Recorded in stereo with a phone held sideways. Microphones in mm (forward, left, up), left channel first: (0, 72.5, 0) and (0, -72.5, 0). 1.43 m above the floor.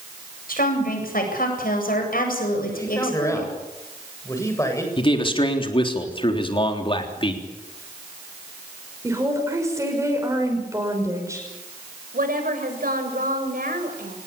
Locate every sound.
0.5 s a woman speaking: 85° left, 8 m
2.7 s a man speaking: 20° left (ahead or behind), 7 m
5.0 s a man speaking: 35° left (ahead or behind), 3.5 m
9.0 s a woman speaking: 20° right (ahead or behind), 6 m
12.1 s a woman speaking: 85° right, 6 m